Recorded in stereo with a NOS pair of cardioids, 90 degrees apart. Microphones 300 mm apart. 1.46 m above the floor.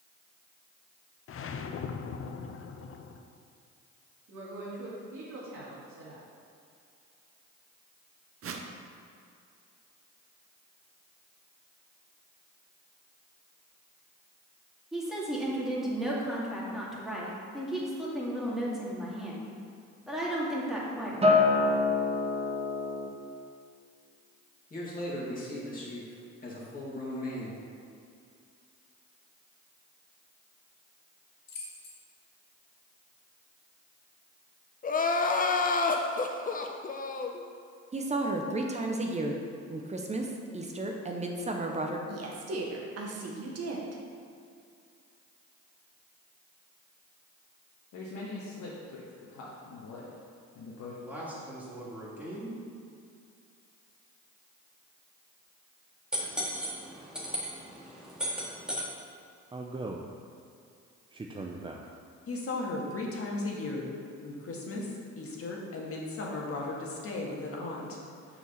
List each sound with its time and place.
1.3 s a whoosh: 45° left, 0.6 m
4.3 s a woman speaking: 70° right, 2.5 m
8.4 s a whoosh: 45° right, 0.9 m
14.9 s a woman speaking: straight ahead, 2.5 m
21.2 s a guitar: 20° right, 1.2 m
24.7 s a man speaking: 30° left, 2.5 m
31.5 s keys jangling: 65° left, 2 m
34.8 s crying: 30° left, 0.7 m
37.9 s a woman speaking: 25° right, 0.9 m
42.1 s a woman speaking: 55° right, 1.6 m
47.9 s a man speaking: 70° left, 1.5 m
51.1 s a man speaking: 5° right, 3 m
56.1 s cutlery clinking: 5° right, 1.8 m
59.5 s a man speaking: 20° right, 0.6 m
62.3 s a woman speaking: 50° left, 1.8 m